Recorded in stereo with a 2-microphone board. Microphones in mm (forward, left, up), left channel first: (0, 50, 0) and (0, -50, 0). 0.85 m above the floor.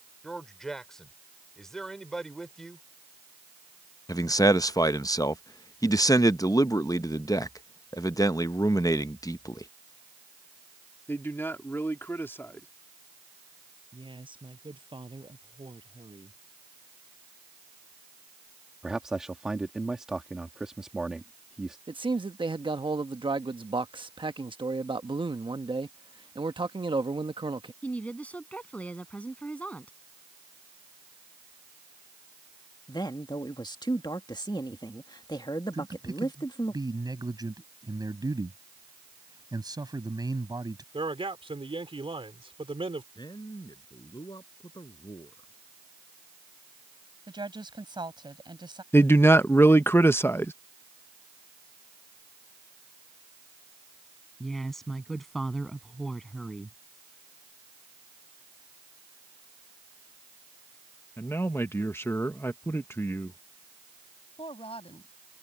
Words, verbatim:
George Jackson, is there anybody with you? Having satisfied himself, he descended deliberately to the deck, evidently ruminating deeply. They do not really criticize. Yes, my good father abhorred hurry. Perhaps I shall find it in my stocking on Christmas morning. He's... It seems that they had got hold of the dry goods box packing story about Balloon one day, and were talking it over when the Colonel came. He needed the soap dreadfully as a present for his aunt. Then, though it was too dark to see anything, they heard the bucket they lifted from the... be negligent in their duty, and suffer the main body to... There are gaps in the Yankee lines, but the men of... Then it blew up with a roar. The judges consulted and decided... They do not really criticize. Yes, my good father abhorred hurry. And now, my dear sir, I put it to you. Poor Rawdon.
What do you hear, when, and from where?
0.2 s a man speaking: 5° left (ahead or behind)
4.1 s a man speaking: 40° left (ahead or behind)
11.1 s a man speaking: 25° left (ahead or behind)
13.9 s a woman speaking: 60° right (ahead or behind)
18.8 s a man speaking: 5° right (ahead or behind)
21.9 s a man speaking: 60° right (ahead or behind)
27.8 s a woman speaking: 15° left (ahead or behind)
32.9 s a man speaking: 50° left (ahead or behind)
35.7 s a man speaking: 45° right (ahead or behind)
40.9 s a man speaking: 75° right (ahead or behind)
43.1 s a man speaking: 50° left (ahead or behind)
47.3 s a woman speaking: 50° right (ahead or behind)
48.9 s a man speaking: 25° left (ahead or behind)
54.4 s a woman speaking: 5° left (ahead or behind)
61.2 s a man speaking: 25° left (ahead or behind)
64.4 s a woman speaking: 80° left